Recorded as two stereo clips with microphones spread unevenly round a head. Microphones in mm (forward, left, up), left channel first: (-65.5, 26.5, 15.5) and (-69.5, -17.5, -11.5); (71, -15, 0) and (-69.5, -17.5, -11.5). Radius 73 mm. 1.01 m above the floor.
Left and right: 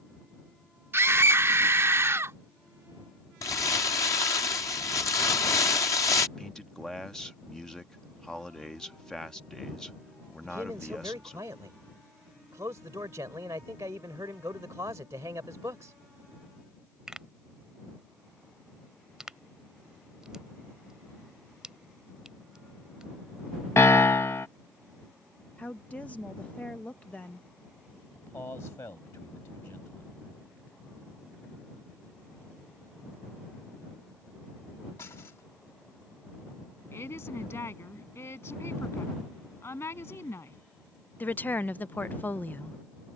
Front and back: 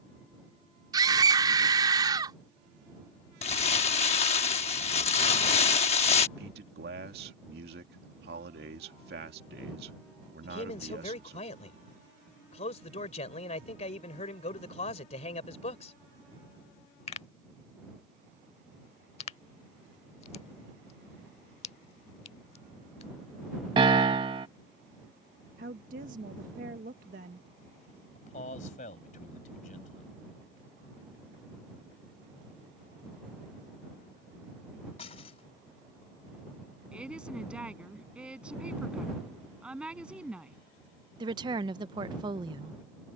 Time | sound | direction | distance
0.9 | a scream | 115° right | ?
3.4 | crumpling | 55° left | ?
6.4 | a man speaking | 170° left | ?
10.4 | a man speaking | 45° right | ?
17.1 | a pop | 20° left | ?
23.8 | a piano | 120° left | ?
25.6 | a woman speaking | 160° left | ?
28.1 | a man speaking | 45° left | ?
35.0 | dishes clattering | 55° left | ?
36.9 | a woman speaking | 95° left | ?
41.2 | a woman speaking | 160° left | ?